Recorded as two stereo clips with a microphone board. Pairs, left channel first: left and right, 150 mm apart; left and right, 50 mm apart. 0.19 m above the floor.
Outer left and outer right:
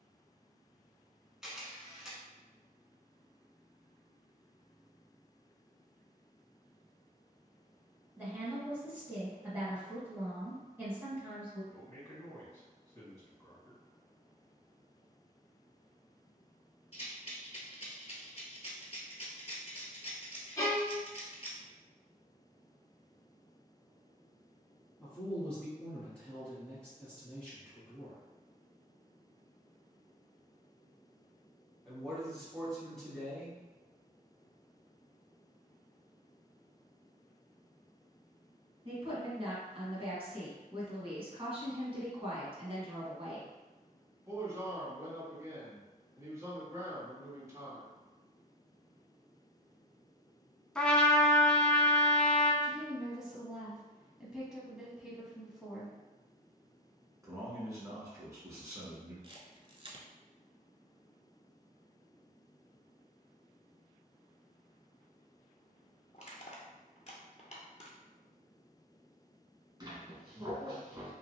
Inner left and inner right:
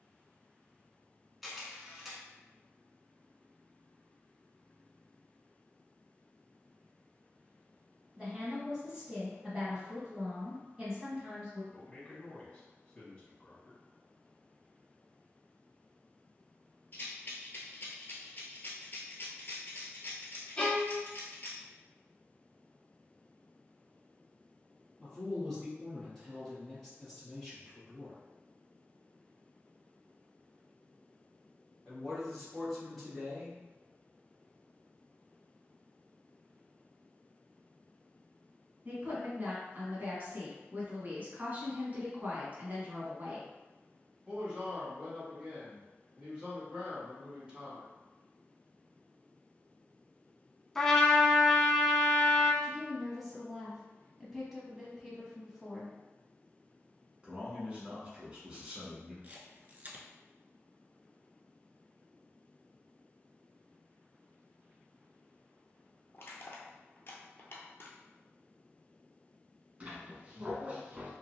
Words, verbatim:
The handle was a stick about a foot long and sometimes would. Don't make a noise, said Mister Crocker. A fool was the ornament held in next estimation to a dwarf. And what is a sportsman today? They put him down on the back seat with Louise, cautioned him to be quiet, and then drove away. Fuller's arm went up again, and he was on the ground, removing time. She gave a nervous little laugh and picked up a bit of paper from the floor. Strong in his nostrils was the scent of new.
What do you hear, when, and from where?
1.4 s a camera shutter: 5° right (ahead or behind), 1.0 m
8.2 s a woman speaking: 20° right (ahead or behind), 1.5 m
11.7 s a man speaking: 20° left (ahead or behind), 1.7 m
16.9 s a rattle: 45° left (ahead or behind), 0.9 m
20.6 s a violin: 25° left (ahead or behind), 0.9 m
25.0 s a man speaking: 10° left (ahead or behind), 1.3 m
31.9 s a man speaking: centre (ahead or behind), 1.7 m
38.9 s a woman speaking: 40° right (ahead or behind), 1.3 m
44.3 s a man speaking: 25° right (ahead or behind), 1.9 m
50.8 s a trumpet: 5° left (ahead or behind), 0.6 m
52.6 s a woman speaking: 5° right (ahead or behind), 1.0 m
57.2 s a man speaking: 20° right (ahead or behind), 1.4 m
59.2 s a camera shutter: 35° right (ahead or behind), 0.5 m
66.1 s crushing: 50° left (ahead or behind), 0.7 m
69.8 s a squeak: 30° right (ahead or behind), 0.9 m